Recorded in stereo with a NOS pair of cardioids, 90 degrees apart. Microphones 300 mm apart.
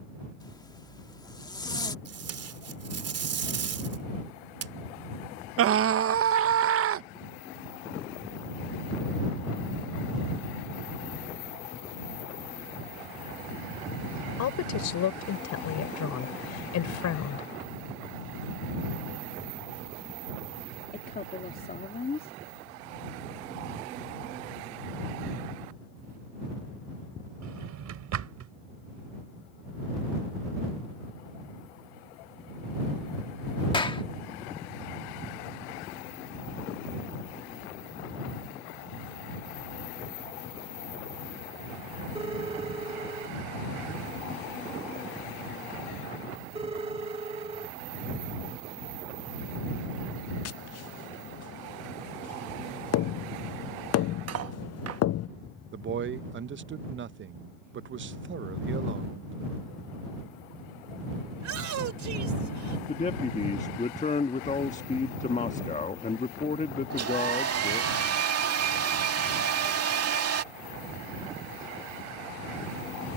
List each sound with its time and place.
0.4 s a zipper: 15° left
2.0 s tape being pulled: 55° right
5.6 s a scream: 50° right
14.4 s a woman speaking: 70° left
20.9 s a woman speaking: 30° left
27.4 s a drawer: 65° right
33.7 s a clap: 15° left
42.1 s a phone ringing: 20° right
50.5 s tapping: 55° left
54.3 s cutlery clinking: 55° right
55.7 s a man speaking: 40° right
61.4 s a shout: 65° right
62.9 s a man speaking: 25° left
66.9 s a hair dryer: 55° right